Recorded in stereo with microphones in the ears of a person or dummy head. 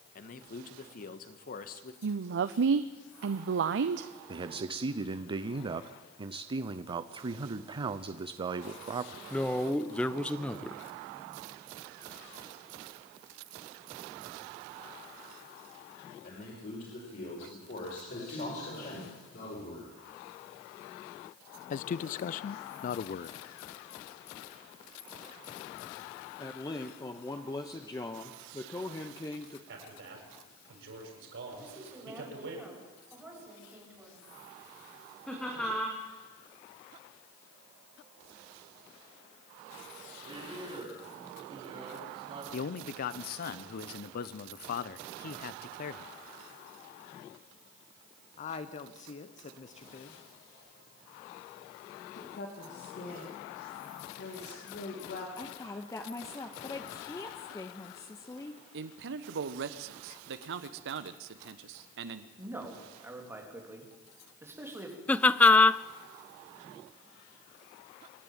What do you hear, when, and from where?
0.1 s a man speaking: 50° left (ahead or behind), 1.6 m
2.0 s a woman speaking: 75° right (ahead or behind), 0.7 m
4.3 s a man speaking: 30° right (ahead or behind), 0.7 m
9.3 s a man speaking: 5° left (ahead or behind), 1.2 m
16.2 s a man speaking: 50° left (ahead or behind), 5.5 m
18.1 s a man speaking: 65° left (ahead or behind), 8 m
21.7 s a man speaking: 45° left (ahead or behind), 0.5 m
26.4 s a man speaking: 20° left (ahead or behind), 1.4 m
29.7 s a man speaking: 75° right (ahead or behind), 7.5 m
31.6 s a woman speaking: 10° right (ahead or behind), 7.5 m
35.3 s laughter: 5° left (ahead or behind), 3 m
40.2 s a man speaking: 35° right (ahead or behind), 9.5 m
42.5 s a man speaking: 50° left (ahead or behind), 0.8 m
48.4 s a woman speaking: 35° left (ahead or behind), 1.1 m
52.1 s a woman speaking: 55° left (ahead or behind), 2.5 m
55.4 s a woman speaking: 15° left (ahead or behind), 1.3 m
58.7 s a man speaking: 70° right (ahead or behind), 1.2 m
62.4 s a man speaking: 10° right (ahead or behind), 3.5 m
65.1 s laughter: 10° left (ahead or behind), 0.6 m